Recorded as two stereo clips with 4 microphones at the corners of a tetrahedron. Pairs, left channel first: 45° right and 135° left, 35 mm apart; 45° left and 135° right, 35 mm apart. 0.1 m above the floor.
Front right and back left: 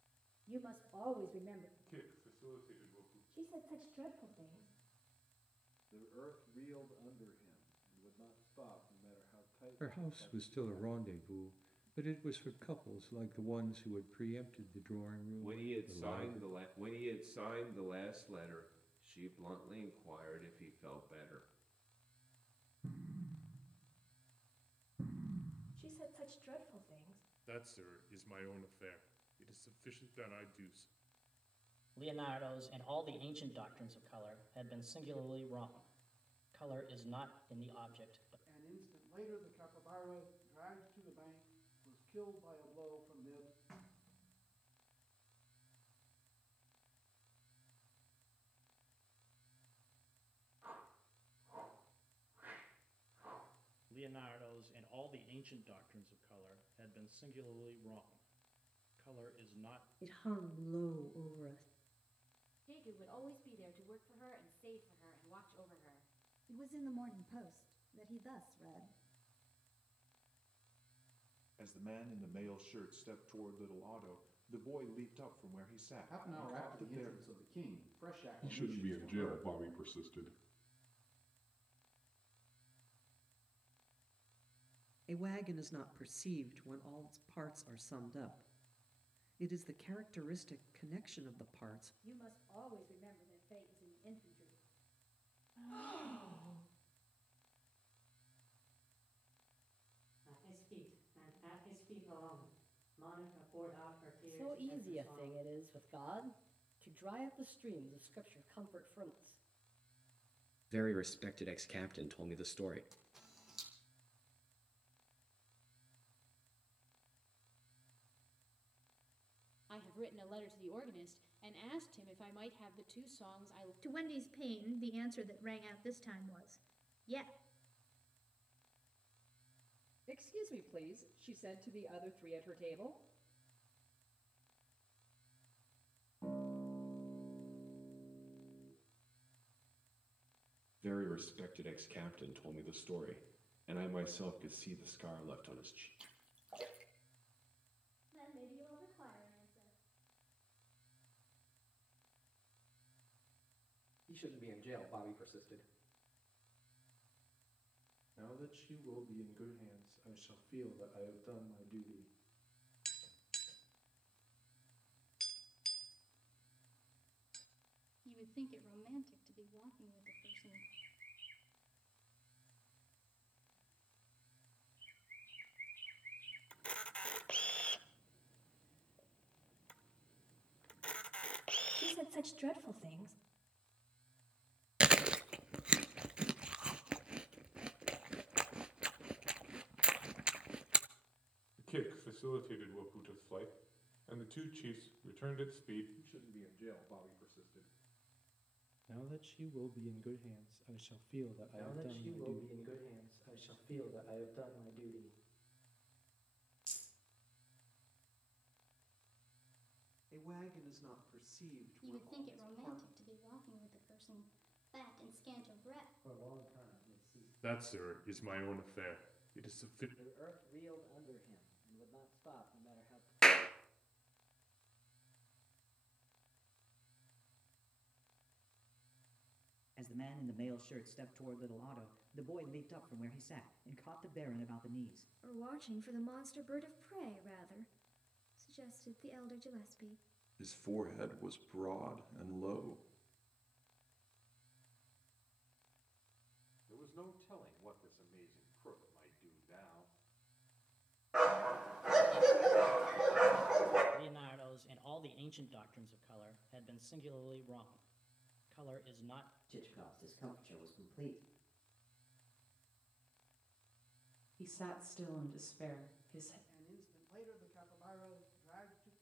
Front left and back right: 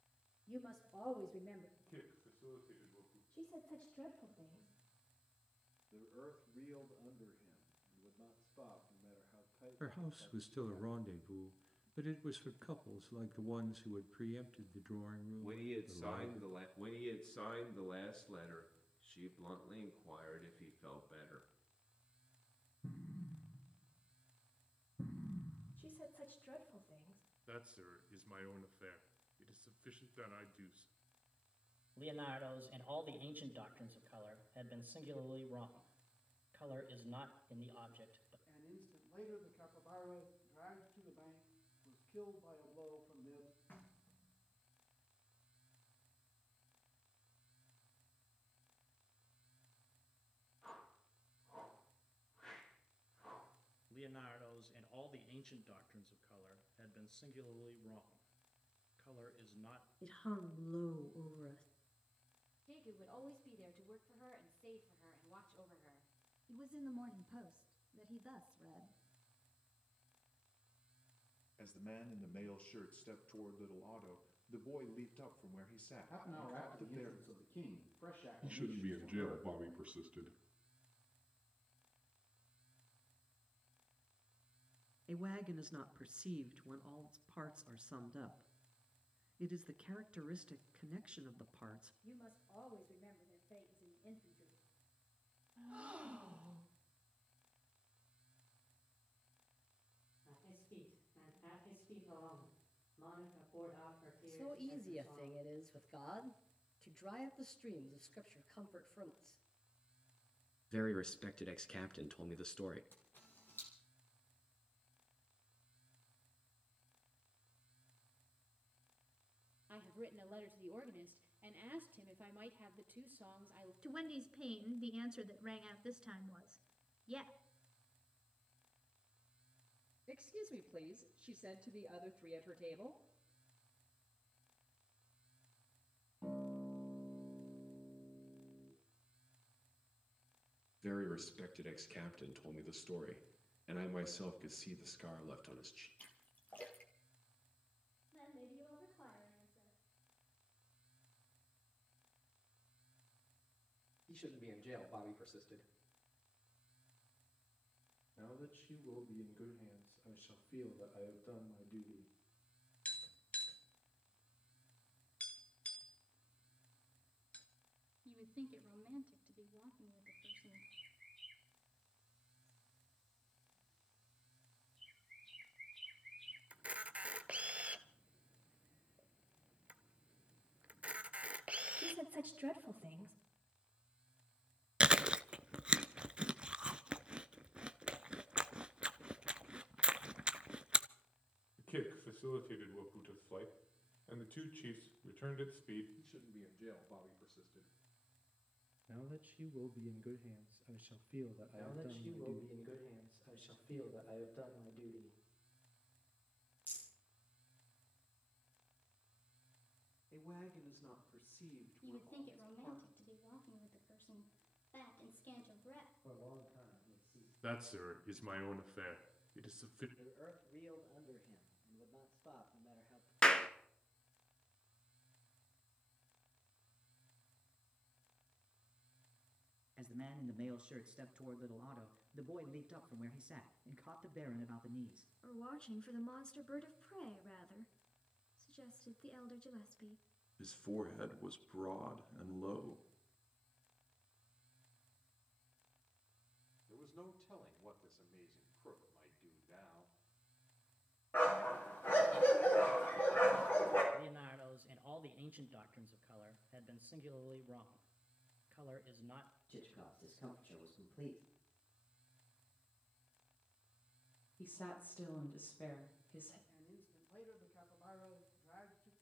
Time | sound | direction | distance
0.5 | a woman speaking | 95° left | 3 m
1.8 | a man speaking | 40° left | 4.5 m
3.3 | a woman speaking | 80° left | 4.5 m
5.9 | a man speaking | 20° right | 6.5 m
9.8 | a man speaking | 50° right | 1.1 m
15.4 | a man speaking | 145° left | 2 m
16.8 | a man speaking | 90° left | 2 m
22.8 | an explosion | 85° left | 4 m
25.8 | a woman speaking | 20° left | 5 m
27.5 | a man speaking | 125° right | 1.6 m
32.0 | a man speaking | 150° right | 3.5 m
38.5 | a man speaking | 85° left | 6.5 m
43.7 | knocking | 40° left | 5.5 m
50.6 | a whoosh | 115° left | 3 m
53.9 | a man speaking | 115° left | 1.7 m
60.0 | a woman speaking | 5° left | 1.5 m
62.7 | a woman speaking | 10° right | 6 m
66.5 | a woman speaking | 150° right | 1.3 m
71.6 | a man speaking | 85° left | 3 m
76.1 | a man speaking | 55° left | 4 m
78.4 | a man speaking | 85° right | 3 m
85.1 | a man speaking | 150° right | 1.2 m
92.0 | a woman speaking | 30° left | 6 m
95.6 | a gasp | 80° right | 3 m
100.2 | a man speaking | 45° left | 7.5 m
104.3 | a man speaking | 115° left | 1.9 m
110.7 | a man speaking | 25° left | 1.1 m
112.9 | a camera shutter | 60° left | 4.5 m
119.7 | a woman speaking | 125° right | 2 m
123.8 | a woman speaking | 110° right | 1.4 m
130.1 | a woman speaking | straight behind | 1.6 m
136.2 | a guitar | 45° right | 4.5 m
140.8 | a man speaking | 135° left | 2.5 m
146.0 | a splash | 85° left | 2.5 m
148.1 | a woman speaking | 75° left | 8.5 m
154.1 | a man speaking | 10° right | 6.5 m
158.2 | a man speaking | 60° left | 5 m
162.8 | tapping | 25° left | 1.3 m
168.1 | a woman speaking | 110° right | 2 m
170.1 | a bird | 30° right | 0.8 m
176.5 | a camera shutter | 90° right | 0.7 m
181.8 | a woman speaking | 155° right | 2.5 m
184.8 | chewing | straight behind | 0.5 m
191.6 | a man speaking | 15° left | 3.5 m
196.0 | a man speaking | 25° right | 4.5 m
198.9 | a man speaking | 145° right | 2 m
201.5 | a man speaking | 10° left | 9.5 m
206.7 | a rattle | 20° left | 5.5 m
210.1 | a man speaking | 60° left | 5 m
211.8 | a woman speaking | 55° left | 3.5 m
216.0 | a man speaking | 60° left | 6 m
217.4 | a man speaking | 85° right | 1.8 m
220.0 | a man speaking | 5° right | 3.5 m
223.2 | a clap | 10° left | 1.2 m
229.8 | a man speaking | 95° right | 1.8 m
235.2 | a woman speaking | 30° left | 1.4 m
240.4 | a man speaking | 15° left | 1.6 m
246.7 | a man speaking | 15° right | 5.5 m
251.1 | a dog barking | 60° left | 6 m
253.9 | a man speaking | 125° right | 1.9 m
259.5 | a man speaking | 15° left | 4 m
264.4 | a woman speaking | 25° left | 5 m
266.5 | a man speaking | 25° left | 5 m